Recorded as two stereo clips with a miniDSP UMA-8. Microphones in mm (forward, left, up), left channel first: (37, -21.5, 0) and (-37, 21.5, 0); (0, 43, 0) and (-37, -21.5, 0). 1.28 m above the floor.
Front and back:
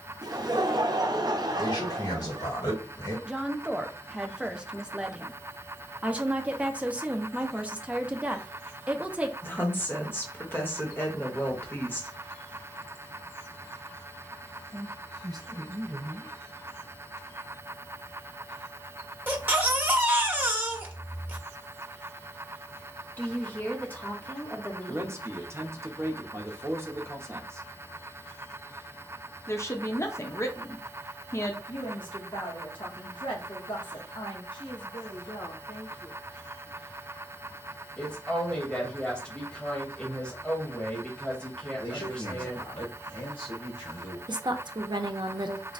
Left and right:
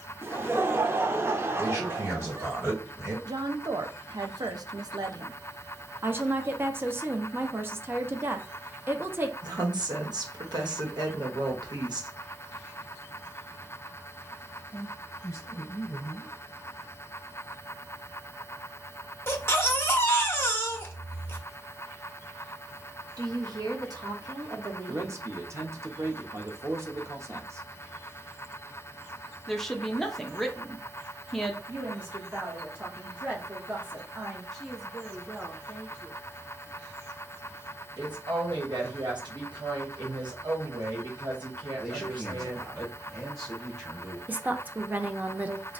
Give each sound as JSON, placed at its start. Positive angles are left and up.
{"t": 0.2, "sound": "laughter", "azimuth_deg": -175, "distance_m": 0.7}
{"t": 1.6, "sound": "a man speaking", "azimuth_deg": -65, "distance_m": 2.0}
{"t": 3.2, "sound": "a woman speaking", "azimuth_deg": -130, "distance_m": 0.5}
{"t": 6.0, "sound": "a woman speaking", "azimuth_deg": -150, "distance_m": 0.6}
{"t": 9.4, "sound": "a woman speaking", "azimuth_deg": -95, "distance_m": 1.1}
{"t": 14.7, "sound": "a woman speaking", "azimuth_deg": 110, "distance_m": 0.9}
{"t": 19.3, "sound": "a baby crying", "azimuth_deg": 95, "distance_m": 0.7}
{"t": 23.2, "sound": "a woman speaking", "azimuth_deg": -100, "distance_m": 1.0}
{"t": 24.9, "sound": "a man speaking", "azimuth_deg": -160, "distance_m": 0.8}
{"t": 29.5, "sound": "a woman speaking", "azimuth_deg": -20, "distance_m": 0.5}
{"t": 31.7, "sound": "a woman speaking", "azimuth_deg": -55, "distance_m": 1.1}
{"t": 34.5, "sound": "a woman speaking", "azimuth_deg": -30, "distance_m": 1.3}
{"t": 38.0, "sound": "a woman speaking", "azimuth_deg": -110, "distance_m": 1.1}
{"t": 41.8, "sound": "a man speaking", "azimuth_deg": -30, "distance_m": 1.2}
{"t": 44.3, "sound": "a woman speaking", "azimuth_deg": 175, "distance_m": 0.6}